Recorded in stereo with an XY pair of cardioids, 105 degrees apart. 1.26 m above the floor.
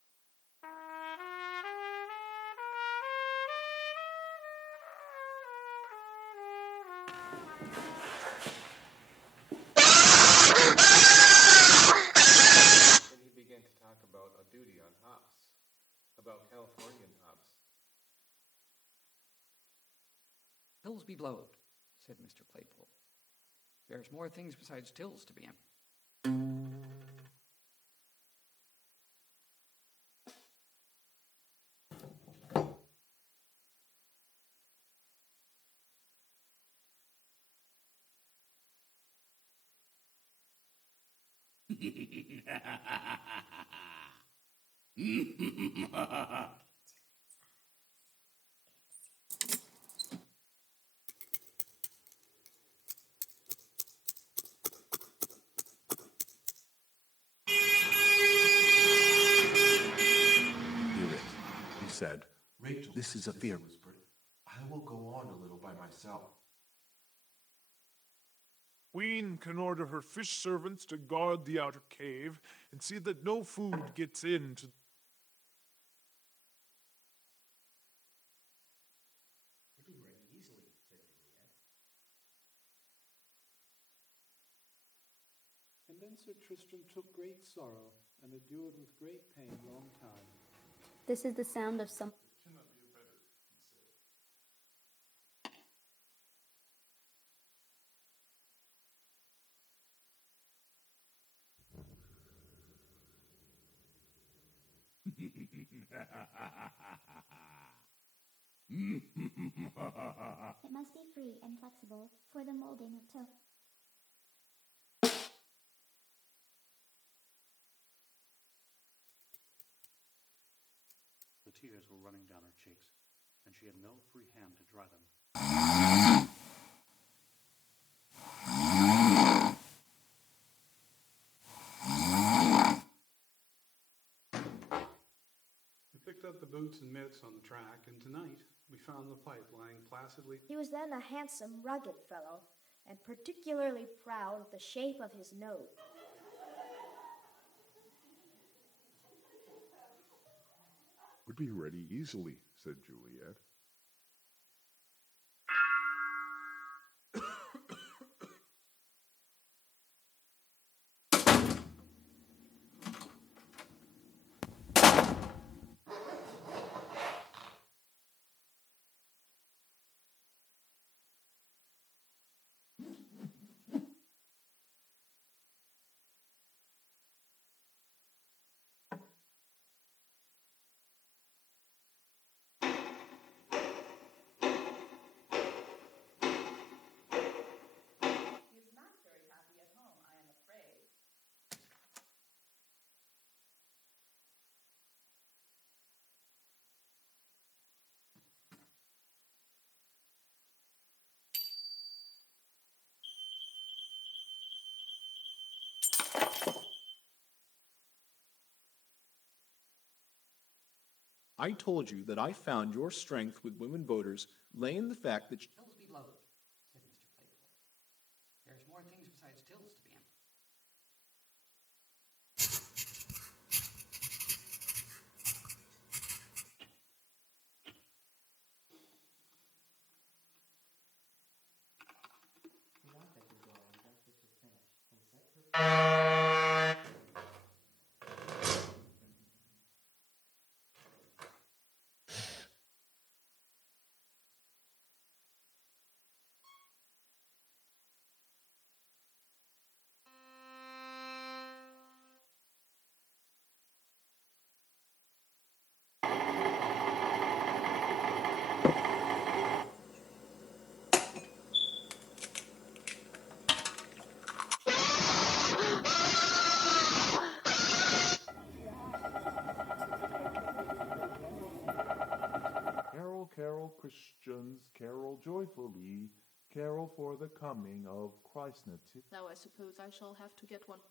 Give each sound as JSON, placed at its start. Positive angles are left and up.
{"t": 0.6, "sound": "a trumpet", "azimuth_deg": 65, "distance_m": 1.6}
{"t": 7.1, "sound": "footsteps", "azimuth_deg": -60, "distance_m": 5.0}
{"t": 9.8, "sound": "a scream", "azimuth_deg": -45, "distance_m": 0.7}
{"t": 13.1, "sound": "a man speaking", "azimuth_deg": -20, "distance_m": 5.0}
{"t": 16.8, "sound": "a snare drum", "azimuth_deg": -45, "distance_m": 7.5}
{"t": 20.8, "sound": "a man speaking", "azimuth_deg": 25, "distance_m": 1.9}
{"t": 26.2, "sound": "a guitar", "azimuth_deg": -35, "distance_m": 1.6}
{"t": 30.3, "sound": "a snare drum", "azimuth_deg": 20, "distance_m": 3.0}
{"t": 31.9, "sound": "a doorbell", "azimuth_deg": 45, "distance_m": 1.0}
{"t": 41.7, "sound": "laughter", "azimuth_deg": -60, "distance_m": 2.0}
{"t": 46.6, "sound": "whispering", "azimuth_deg": -45, "distance_m": 8.0}
{"t": 49.3, "sound": "keys jangling", "azimuth_deg": -40, "distance_m": 0.7}
{"t": 51.1, "sound": "scissors", "azimuth_deg": -5, "distance_m": 2.5}
{"t": 57.5, "sound": "a car horn", "azimuth_deg": -50, "distance_m": 6.0}
{"t": 61.0, "sound": "a man speaking", "azimuth_deg": 15, "distance_m": 1.3}
{"t": 62.6, "sound": "a man speaking", "azimuth_deg": -50, "distance_m": 10.0}
{"t": 68.9, "sound": "a man speaking", "azimuth_deg": -35, "distance_m": 0.6}
{"t": 73.7, "sound": "knocking", "azimuth_deg": -60, "distance_m": 7.5}
{"t": 79.8, "sound": "a man speaking", "azimuth_deg": -40, "distance_m": 10.0}
{"t": 85.9, "sound": "a man speaking", "azimuth_deg": 10, "distance_m": 4.0}
{"t": 89.5, "sound": "typing on a keyboard", "azimuth_deg": -15, "distance_m": 0.7}
{"t": 92.2, "sound": "a man speaking", "azimuth_deg": -65, "distance_m": 10.0}
{"t": 95.5, "sound": "tapping", "azimuth_deg": 25, "distance_m": 3.0}
{"t": 101.6, "sound": "an explosion", "azimuth_deg": 10, "distance_m": 3.5}
{"t": 105.0, "sound": "laughter", "azimuth_deg": 10, "distance_m": 1.0}
{"t": 110.6, "sound": "a woman speaking", "azimuth_deg": -65, "distance_m": 1.9}
{"t": 115.0, "sound": "a snare drum", "azimuth_deg": 30, "distance_m": 1.6}
{"t": 119.1, "sound": "scissors", "azimuth_deg": 0, "distance_m": 4.5}
{"t": 121.5, "sound": "a man speaking", "azimuth_deg": -10, "distance_m": 3.0}
{"t": 125.3, "sound": "snoring", "azimuth_deg": 50, "distance_m": 0.6}
{"t": 134.3, "sound": "a rattle", "azimuth_deg": 70, "distance_m": 1.6}
{"t": 135.9, "sound": "a man speaking", "azimuth_deg": -55, "distance_m": 4.0}
{"t": 140.5, "sound": "a woman speaking", "azimuth_deg": -30, "distance_m": 2.5}
{"t": 145.8, "sound": "laughter", "azimuth_deg": -60, "distance_m": 9.5}
{"t": 151.3, "sound": "a man speaking", "azimuth_deg": -10, "distance_m": 0.8}
{"t": 155.5, "sound": "a bell", "azimuth_deg": -20, "distance_m": 2.5}
{"t": 157.1, "sound": "a cough", "azimuth_deg": -10, "distance_m": 1.8}
{"t": 161.1, "sound": "a door slam", "azimuth_deg": 45, "distance_m": 1.4}
{"t": 165.9, "sound": "a zipper", "azimuth_deg": -65, "distance_m": 9.5}
{"t": 172.8, "sound": "a whoosh", "azimuth_deg": 25, "distance_m": 0.9}
{"t": 178.9, "sound": "knocking", "azimuth_deg": 10, "distance_m": 1.5}
{"t": 182.6, "sound": "ticking", "azimuth_deg": 60, "distance_m": 1.6}
{"t": 188.5, "sound": "a woman speaking", "azimuth_deg": -55, "distance_m": 8.5}
{"t": 191.5, "sound": "a squeak", "azimuth_deg": -20, "distance_m": 1.3}
{"t": 198.2, "sound": "a drawer", "azimuth_deg": -25, "distance_m": 5.5}
{"t": 201.3, "sound": "a bicycle bell", "azimuth_deg": -50, "distance_m": 4.5}
{"t": 203.0, "sound": "a fire alarm", "azimuth_deg": 60, "distance_m": 4.0}
{"t": 205.8, "sound": "breaking glass", "azimuth_deg": 25, "distance_m": 1.4}
{"t": 211.4, "sound": "a man speaking", "azimuth_deg": 60, "distance_m": 1.0}
{"t": 215.6, "sound": "a man speaking", "azimuth_deg": -40, "distance_m": 9.0}
{"t": 222.4, "sound": "writing", "azimuth_deg": -25, "distance_m": 2.0}
{"t": 226.6, "sound": "a whoosh", "azimuth_deg": -60, "distance_m": 2.0}
{"t": 228.7, "sound": "typing on a keyboard", "azimuth_deg": -30, "distance_m": 5.0}
{"t": 232.8, "sound": "a man speaking", "azimuth_deg": -45, "distance_m": 7.5}
{"t": 235.5, "sound": "a car horn", "azimuth_deg": 5, "distance_m": 2.5}
{"t": 236.8, "sound": "a rattle", "azimuth_deg": -65, "distance_m": 3.0}
{"t": 242.1, "sound": "breathing", "azimuth_deg": -20, "distance_m": 1.6}
{"t": 246.4, "sound": "a violin", "azimuth_deg": -50, "distance_m": 7.5}
{"t": 250.1, "sound": "a violin", "azimuth_deg": -15, "distance_m": 3.5}
{"t": 256.0, "sound": "a drill", "azimuth_deg": -65, "distance_m": 1.5}
{"t": 258.6, "sound": "a crack", "azimuth_deg": 35, "distance_m": 0.9}
{"t": 264.7, "sound": "a scream", "azimuth_deg": 30, "distance_m": 0.6}
{"t": 268.3, "sound": "tapping", "azimuth_deg": -10, "distance_m": 4.5}
{"t": 272.9, "sound": "a man speaking", "azimuth_deg": 40, "distance_m": 1.1}
{"t": 279.1, "sound": "a woman speaking", "azimuth_deg": 60, "distance_m": 2.5}